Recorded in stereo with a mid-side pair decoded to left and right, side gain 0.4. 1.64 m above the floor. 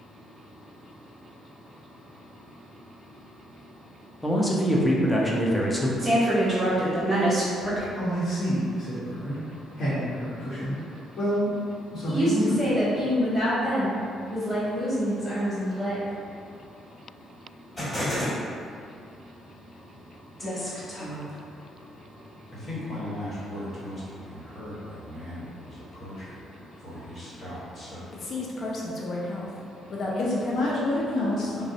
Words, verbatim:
Philosophy of reproduction is very simple. Sanford interrupted the menace. Oh, I see, said Bernard. Head cushioned. Well, so he used to say that being without them was like losing his arms and leg. Desktop. I think my last words must have been heard by the man who was approaching, for he stopped suddenly. It seized persons who were in health without. It's a biological counselor.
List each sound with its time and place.
4.2 s a man speaking: 10° left, 0.5 m
6.0 s a woman speaking: 25° right, 0.9 m
8.0 s a man speaking: 55° left, 0.9 m
12.1 s a woman speaking: 25° left, 1.6 m
17.8 s an explosion: 20° left, 1.7 m
20.4 s a woman speaking: 25° left, 1.8 m
22.5 s a man speaking: 40° left, 1.2 m
28.1 s a woman speaking: 55° left, 0.5 m
30.2 s a woman speaking: 70° left, 0.6 m